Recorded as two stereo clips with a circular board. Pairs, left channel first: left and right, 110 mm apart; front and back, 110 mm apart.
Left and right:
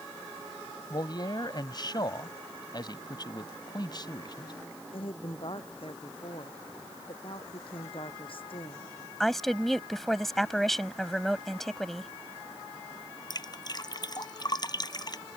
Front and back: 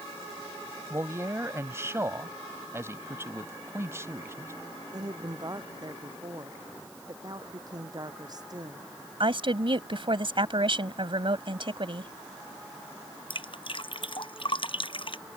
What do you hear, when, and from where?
0.9 s a man speaking: 120° left
4.9 s a woman speaking: 125° left
9.2 s a woman speaking: 175° left
13.3 s dripping: 40° left